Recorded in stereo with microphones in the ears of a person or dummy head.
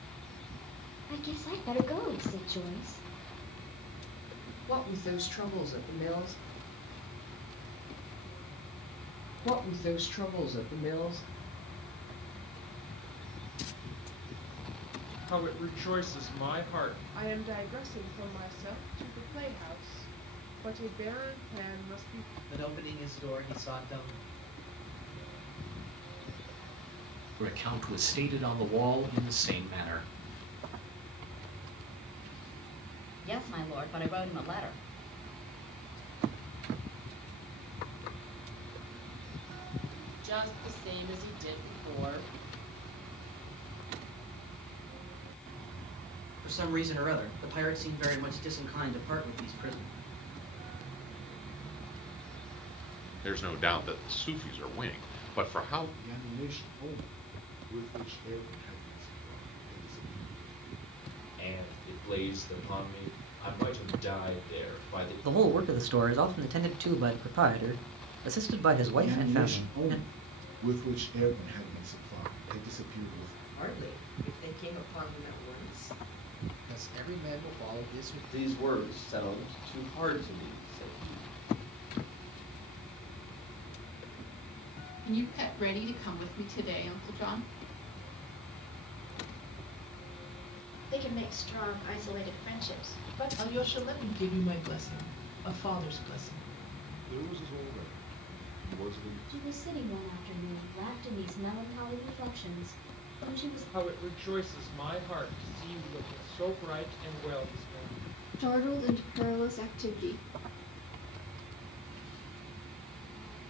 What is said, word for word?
I guess I'd better go, said Joyce. What with those troubles at the mills? What with those troubles at the mills? How it rejoices my heart. I am digressing from myself to the playhouse, but a barren plan must be... Then opening his door, he sought down. Her account was stated on the wall in the same manner. Yes, my lord, but I wrote him a letter. Just the same as he did before. For some reason or other, the pirates seemed very much disinclined to part with these prisoners. There's no doubt that the Sufis are winning, but for how... The ammunition only with which they had been supplied. And it blazed upon me. I might have died there by the... The whole work of the store is often attended to by the proprietor, assisted by his wife the and family. Only and... with which airmen had been supplied had disappeared with... Hardly, if they came upon him at once. Thus every man will follow his... These words sound too hard to me, said he. Can you get ready to come with me today, Uncle John? They can make strong, isolated friendships. But Alyosha, let me give you my blessing, a father's blessing. There was his old man. He was the... He was sitting one afternoon, wrapped in these melancholy reflections, when she was... How it rejoices my heart to see you looking so bright and well this morning. Startled into perilous activity.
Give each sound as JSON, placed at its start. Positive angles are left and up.
{"t": 1.1, "sound": "a woman speaking", "side_deg": 20, "distance_m": 1.0}
{"t": 4.7, "sound": "a woman speaking", "side_deg": 55, "distance_m": 1.1}
{"t": 9.4, "sound": "a woman speaking", "side_deg": 35, "distance_m": 0.7}
{"t": 15.3, "sound": "a woman speaking", "side_deg": 60, "distance_m": 1.0}
{"t": 17.1, "sound": "a woman speaking", "side_deg": -20, "distance_m": 0.5}
{"t": 22.5, "sound": "a man speaking", "side_deg": 20, "distance_m": 1.8}
{"t": 27.4, "sound": "a man speaking", "side_deg": -60, "distance_m": 1.3}
{"t": 33.2, "sound": "a woman speaking", "side_deg": 5, "distance_m": 0.8}
{"t": 40.2, "sound": "a woman speaking", "side_deg": -65, "distance_m": 0.9}
{"t": 46.4, "sound": "a man speaking", "side_deg": -50, "distance_m": 2.0}
{"t": 53.2, "sound": "a man speaking", "side_deg": 10, "distance_m": 0.6}
{"t": 56.0, "sound": "a man speaking", "side_deg": -15, "distance_m": 0.8}
{"t": 61.4, "sound": "a man speaking", "side_deg": 45, "distance_m": 2.0}
{"t": 65.2, "sound": "a man speaking", "side_deg": -85, "distance_m": 0.7}
{"t": 69.0, "sound": "a man speaking", "side_deg": -80, "distance_m": 0.8}
{"t": 73.5, "sound": "a woman speaking", "side_deg": 45, "distance_m": 2.5}
{"t": 76.7, "sound": "a man speaking", "side_deg": -45, "distance_m": 0.8}
{"t": 78.3, "sound": "a man speaking", "side_deg": 40, "distance_m": 2.0}
{"t": 85.0, "sound": "a woman speaking", "side_deg": 65, "distance_m": 1.7}
{"t": 90.9, "sound": "a woman speaking", "side_deg": 30, "distance_m": 1.8}
{"t": 93.4, "sound": "a woman speaking", "side_deg": 45, "distance_m": 2.0}
{"t": 97.1, "sound": "a man speaking", "side_deg": -35, "distance_m": 1.0}
{"t": 99.3, "sound": "a woman speaking", "side_deg": -70, "distance_m": 1.8}
{"t": 103.7, "sound": "a woman speaking", "side_deg": -5, "distance_m": 1.1}
{"t": 108.4, "sound": "a woman speaking", "side_deg": 35, "distance_m": 0.7}